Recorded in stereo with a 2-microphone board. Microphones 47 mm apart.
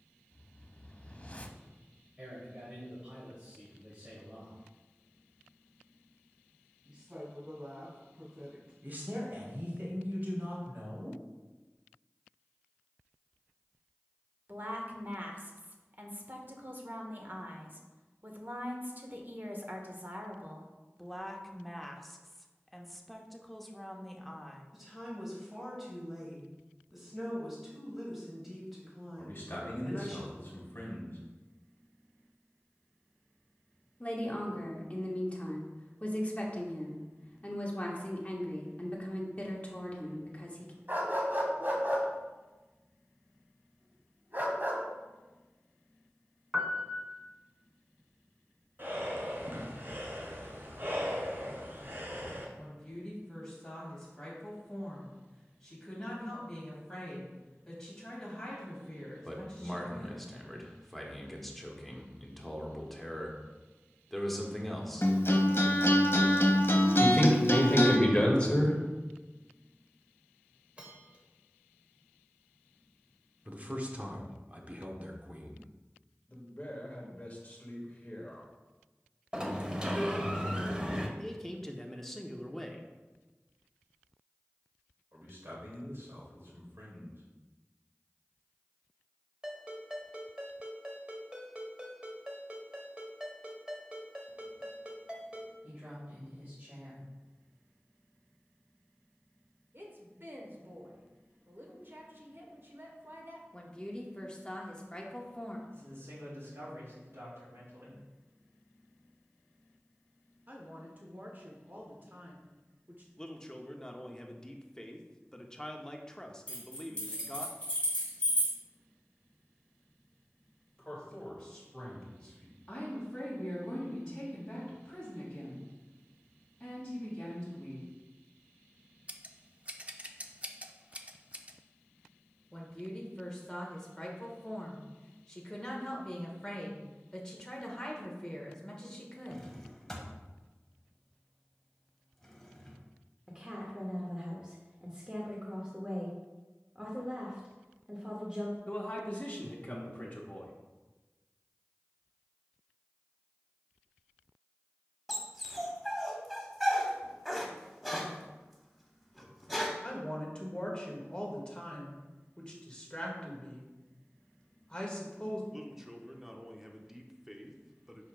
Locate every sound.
0.3 s a whoosh: 30° left (ahead or behind), 0.6 m
2.2 s a man speaking: 30° right (ahead or behind), 1.9 m
6.8 s a woman speaking: 25° right (ahead or behind), 3 m
8.8 s a man speaking: 40° right (ahead or behind), 3 m
14.5 s a woman speaking: 45° right (ahead or behind), 1.2 m
21.0 s a woman speaking: centre (ahead or behind), 0.9 m
24.7 s a woman speaking: centre (ahead or behind), 3 m
29.2 s a man speaking: 45° left (ahead or behind), 3 m
34.0 s a woman speaking: 30° left (ahead or behind), 1.2 m
40.9 s a dog barking: 40° right (ahead or behind), 1.4 m
46.5 s a piano: 20° right (ahead or behind), 0.8 m
48.8 s breathing: 45° right (ahead or behind), 1.7 m
52.6 s a woman speaking: 15° left (ahead or behind), 3 m
59.2 s a man speaking: centre (ahead or behind), 1.2 m
65.0 s a guitar: 55° left (ahead or behind), 0.9 m
67.0 s a man speaking: 25° left (ahead or behind), 1.6 m
70.8 s a bell: 25° right (ahead or behind), 1.4 m
73.5 s a man speaking: 30° right (ahead or behind), 1.0 m
76.3 s a man speaking: 30° left (ahead or behind), 1.7 m
79.3 s a sliding door: 20° right (ahead or behind), 0.8 m
81.2 s a man speaking: 5° left (ahead or behind), 0.8 m
85.1 s a man speaking: 55° right (ahead or behind), 2.5 m
89.4 s a ringtone: 20° right (ahead or behind), 1.3 m
95.6 s a woman speaking: 35° right (ahead or behind), 2.5 m
99.7 s a woman speaking: 50° right (ahead or behind), 1.6 m
103.5 s a woman speaking: 20° left (ahead or behind), 1.0 m
105.7 s a man speaking: 65° right (ahead or behind), 3.5 m
110.5 s a woman speaking: 40° right (ahead or behind), 1.1 m
113.2 s a man speaking: 15° left (ahead or behind), 0.7 m
116.5 s keys jangling: 25° left (ahead or behind), 3.5 m
120.8 s a man speaking: 20° left (ahead or behind), 2.5 m
122.7 s a woman speaking: 20° left (ahead or behind), 3 m
129.1 s scissors: 30° right (ahead or behind), 0.5 m
132.5 s a woman speaking: 15° left (ahead or behind), 1.2 m
139.3 s a drawer: 10° left (ahead or behind), 1.3 m
143.3 s a woman speaking: 20° right (ahead or behind), 1.2 m
148.7 s a man speaking: 25° left (ahead or behind), 0.9 m
155.1 s a dog barking: 5° right (ahead or behind), 1.3 m
159.8 s a woman speaking: 20° left (ahead or behind), 1.6 m
165.5 s a man speaking: 5° right (ahead or behind), 0.8 m